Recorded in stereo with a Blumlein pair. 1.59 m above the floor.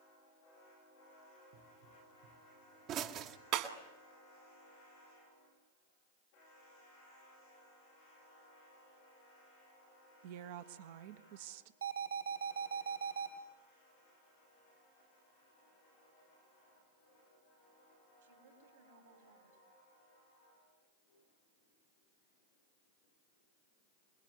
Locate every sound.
1.5 s a pop: 35° right, 1.6 m
3.5 s breaking glass: 40° right, 2.5 m
10.2 s a woman speaking: 50° right, 1.6 m
11.8 s an alarm: 70° right, 6 m
18.2 s a woman speaking: 60° right, 4.5 m